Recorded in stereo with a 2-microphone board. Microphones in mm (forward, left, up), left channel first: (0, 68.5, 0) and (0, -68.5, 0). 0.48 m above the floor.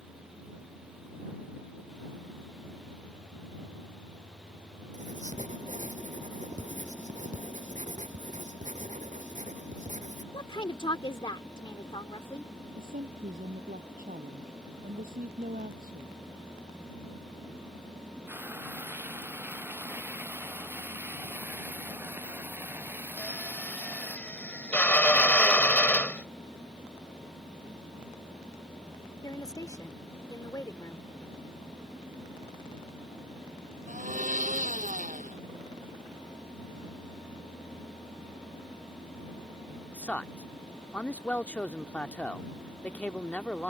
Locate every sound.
4.9 s writing: 65° right (ahead or behind)
10.3 s a woman speaking: 35° left (ahead or behind)
12.8 s a woman speaking: 85° right
18.3 s frying: 15° right (ahead or behind)
23.2 s a drill: 10° left (ahead or behind)
29.2 s a woman speaking: 25° left (ahead or behind)
33.9 s a blender: 70° right (ahead or behind)
39.9 s a man speaking: 10° left (ahead or behind)